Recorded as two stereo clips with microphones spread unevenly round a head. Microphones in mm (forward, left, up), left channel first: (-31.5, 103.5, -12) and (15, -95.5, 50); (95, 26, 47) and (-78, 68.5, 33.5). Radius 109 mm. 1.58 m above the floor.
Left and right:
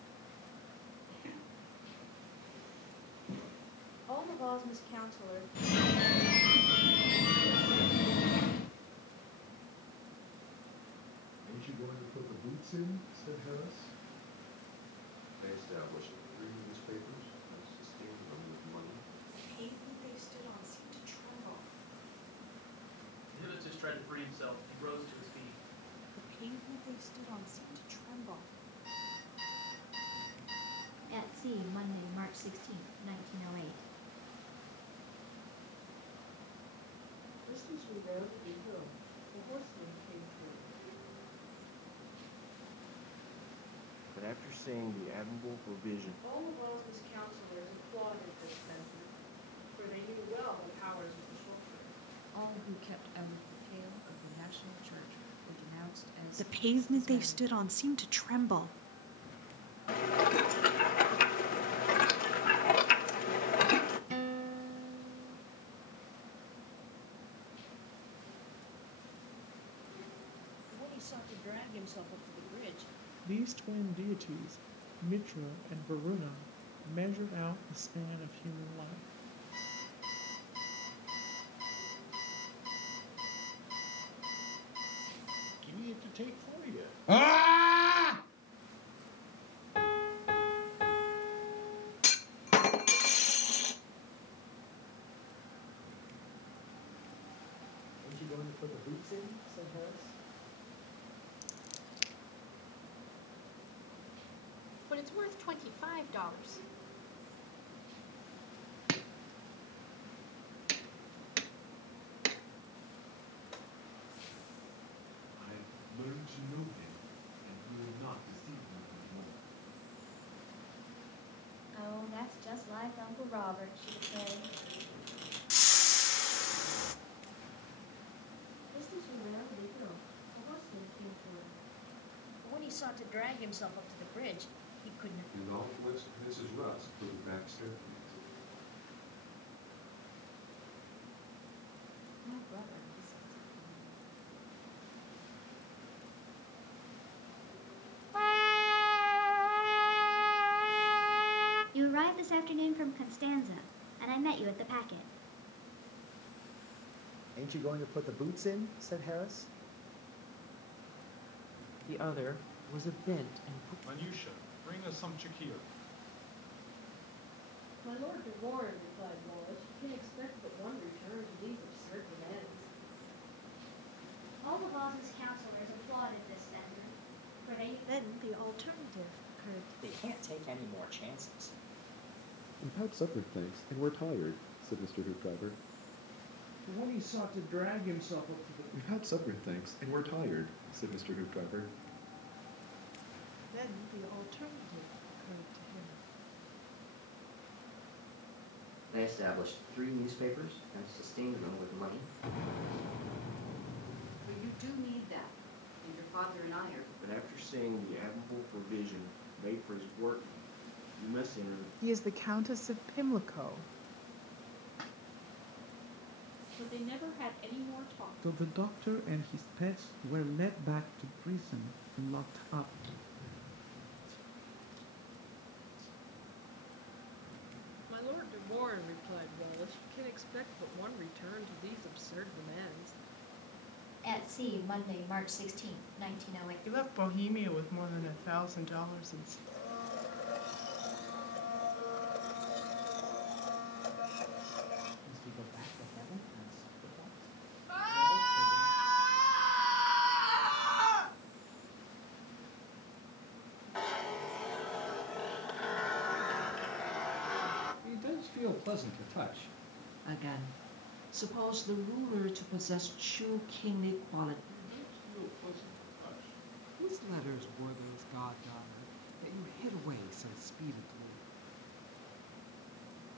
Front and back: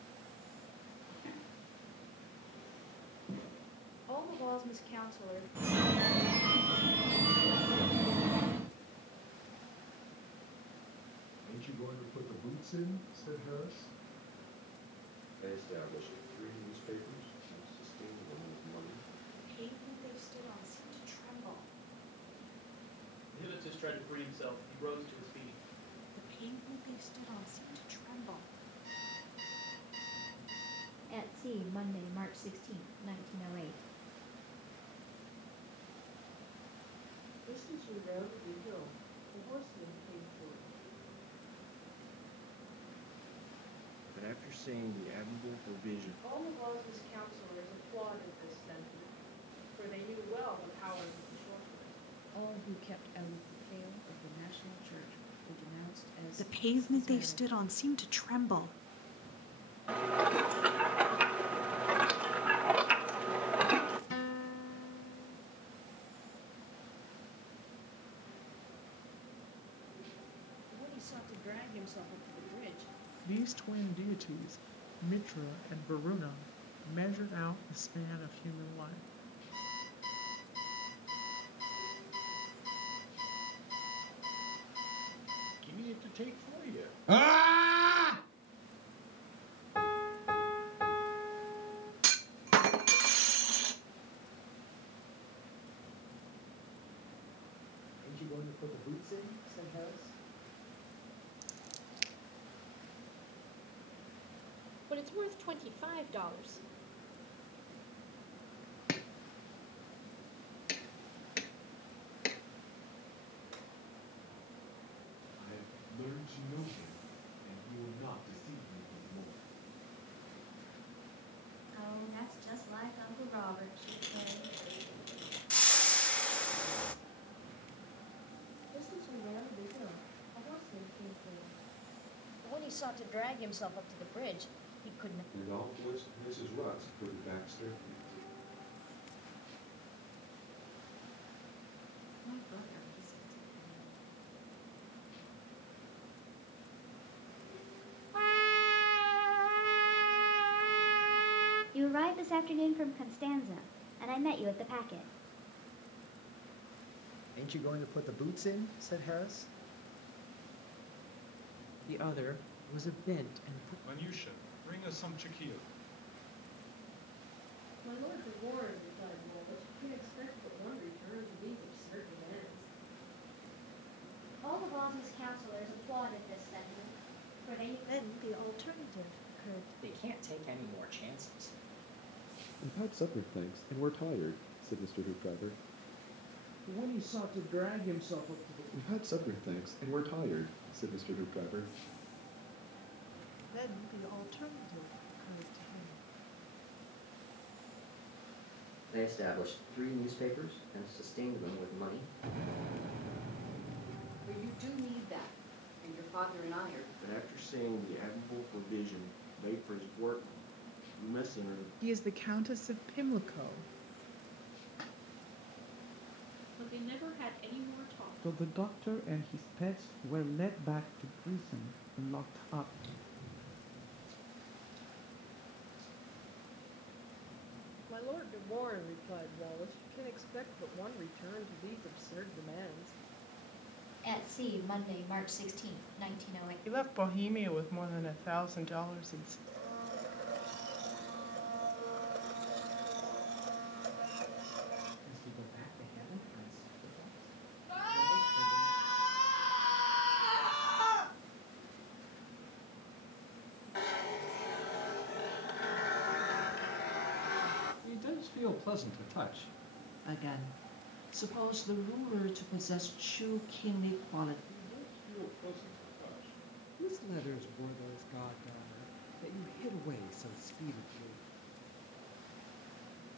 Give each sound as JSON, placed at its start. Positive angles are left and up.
{"t": 1.1, "sound": "footsteps", "azimuth_deg": -45, "distance_m": 3.0}
{"t": 4.1, "sound": "a woman speaking", "azimuth_deg": 30, "distance_m": 3.0}
{"t": 5.5, "sound": "a phone ringing", "azimuth_deg": 100, "distance_m": 0.8}
{"t": 11.5, "sound": "a man speaking", "azimuth_deg": -20, "distance_m": 7.5}
{"t": 15.4, "sound": "a man speaking", "azimuth_deg": -70, "distance_m": 5.5}
{"t": 19.3, "sound": "a woman speaking", "azimuth_deg": -125, "distance_m": 7.0}
{"t": 23.3, "sound": "a man speaking", "azimuth_deg": -70, "distance_m": 5.5}
{"t": 26.1, "sound": "a woman speaking", "azimuth_deg": 0, "distance_m": 1.9}
{"t": 28.8, "sound": "an alarm clock", "azimuth_deg": -135, "distance_m": 6.5}
{"t": 31.1, "sound": "a woman speaking", "azimuth_deg": -105, "distance_m": 0.9}
{"t": 37.5, "sound": "a woman speaking", "azimuth_deg": -115, "distance_m": 6.5}
{"t": 44.1, "sound": "a man speaking", "azimuth_deg": -145, "distance_m": 1.0}
{"t": 46.2, "sound": "a woman speaking", "azimuth_deg": -120, "distance_m": 8.0}
{"t": 52.3, "sound": "a woman speaking", "azimuth_deg": -70, "distance_m": 1.3}
{"t": 56.4, "sound": "a woman speaking", "azimuth_deg": -45, "distance_m": 0.5}
{"t": 59.9, "sound": "dishes clattering", "azimuth_deg": 85, "distance_m": 0.6}
{"t": 64.1, "sound": "a guitar", "azimuth_deg": -35, "distance_m": 1.0}
{"t": 70.7, "sound": "a woman speaking", "azimuth_deg": -135, "distance_m": 1.7}
{"t": 73.2, "sound": "a woman speaking", "azimuth_deg": -15, "distance_m": 0.8}
{"t": 79.5, "sound": "an alarm clock", "azimuth_deg": -50, "distance_m": 6.0}
{"t": 85.6, "sound": "a man speaking", "azimuth_deg": -135, "distance_m": 1.8}
{"t": 87.1, "sound": "a scream", "azimuth_deg": 165, "distance_m": 1.5}
{"t": 89.8, "sound": "a piano", "azimuth_deg": 35, "distance_m": 1.4}
{"t": 92.0, "sound": "a clunk", "azimuth_deg": 165, "distance_m": 0.7}
{"t": 98.0, "sound": "a man speaking", "azimuth_deg": 25, "distance_m": 2.5}
{"t": 101.4, "sound": "scissors", "azimuth_deg": 130, "distance_m": 0.7}
{"t": 104.9, "sound": "a woman speaking", "azimuth_deg": 110, "distance_m": 1.0}
{"t": 108.9, "sound": "chopping", "azimuth_deg": -65, "distance_m": 0.6}
{"t": 113.5, "sound": "a gunshot", "azimuth_deg": -165, "distance_m": 3.5}
{"t": 115.4, "sound": "a man speaking", "azimuth_deg": -55, "distance_m": 2.5}
{"t": 121.7, "sound": "a woman speaking", "azimuth_deg": -160, "distance_m": 3.5}
{"t": 123.8, "sound": "a bell", "azimuth_deg": -55, "distance_m": 4.0}
{"t": 125.5, "sound": "a whoosh", "azimuth_deg": 70, "distance_m": 0.7}
{"t": 128.7, "sound": "a woman speaking", "azimuth_deg": -105, "distance_m": 6.5}
{"t": 132.4, "sound": "a woman speaking", "azimuth_deg": 50, "distance_m": 1.7}
{"t": 135.3, "sound": "a man speaking", "azimuth_deg": -70, "distance_m": 4.5}
{"t": 142.2, "sound": "a woman speaking", "azimuth_deg": -10, "distance_m": 3.0}
{"t": 148.1, "sound": "a trumpet", "azimuth_deg": -160, "distance_m": 0.7}
{"t": 151.7, "sound": "a woman speaking", "azimuth_deg": -110, "distance_m": 1.0}
{"t": 157.4, "sound": "a man speaking", "azimuth_deg": -10, "distance_m": 1.2}
{"t": 161.9, "sound": "a woman speaking", "azimuth_deg": 15, "distance_m": 1.0}
{"t": 163.8, "sound": "a man speaking", "azimuth_deg": 15, "distance_m": 1.8}
{"t": 167.8, "sound": "a woman speaking", "azimuth_deg": -150, "distance_m": 2.5}
{"t": 174.4, "sound": "a woman speaking", "azimuth_deg": -115, "distance_m": 4.0}
{"t": 177.9, "sound": "a woman speaking", "azimuth_deg": -55, "distance_m": 1.1}
{"t": 179.8, "sound": "a man speaking", "azimuth_deg": -140, "distance_m": 2.0}
{"t": 182.6, "sound": "a man speaking", "azimuth_deg": 25, "distance_m": 0.5}
{"t": 186.7, "sound": "a woman speaking", "azimuth_deg": -125, "distance_m": 1.5}
{"t": 188.7, "sound": "a man speaking", "azimuth_deg": -125, "distance_m": 2.0}
{"t": 193.5, "sound": "a woman speaking", "azimuth_deg": -40, "distance_m": 1.3}
{"t": 198.9, "sound": "a man speaking", "azimuth_deg": -60, "distance_m": 2.5}
{"t": 202.2, "sound": "an explosion", "azimuth_deg": 155, "distance_m": 1.8}
{"t": 204.3, "sound": "a woman speaking", "azimuth_deg": -105, "distance_m": 7.0}
{"t": 207.0, "sound": "a man speaking", "azimuth_deg": -45, "distance_m": 2.5}
{"t": 211.8, "sound": "a woman speaking", "azimuth_deg": -140, "distance_m": 0.5}
{"t": 214.8, "sound": "a splash", "azimuth_deg": -50, "distance_m": 3.0}
{"t": 216.6, "sound": "a woman speaking", "azimuth_deg": -140, "distance_m": 4.0}
{"t": 218.2, "sound": "a man speaking", "azimuth_deg": -100, "distance_m": 0.5}
{"t": 222.6, "sound": "chewing", "azimuth_deg": -155, "distance_m": 5.5}
{"t": 227.9, "sound": "a woman speaking", "azimuth_deg": -90, "distance_m": 0.9}
{"t": 234.0, "sound": "a woman speaking", "azimuth_deg": 25, "distance_m": 4.0}
{"t": 236.7, "sound": "a woman speaking", "azimuth_deg": 70, "distance_m": 1.3}
{"t": 239.5, "sound": "a blender", "azimuth_deg": 150, "distance_m": 1.2}
{"t": 245.1, "sound": "a man speaking", "azimuth_deg": -150, "distance_m": 1.7}
{"t": 247.7, "sound": "a shout", "azimuth_deg": -75, "distance_m": 2.5}
{"t": 253.8, "sound": "a zipper", "azimuth_deg": 20, "distance_m": 1.1}
{"t": 257.8, "sound": "a man speaking", "azimuth_deg": -25, "distance_m": 1.4}
{"t": 260.1, "sound": "a woman speaking", "azimuth_deg": -50, "distance_m": 1.2}
{"t": 264.5, "sound": "a man speaking", "azimuth_deg": -65, "distance_m": 3.0}
{"t": 266.8, "sound": "a woman speaking", "azimuth_deg": -60, "distance_m": 0.7}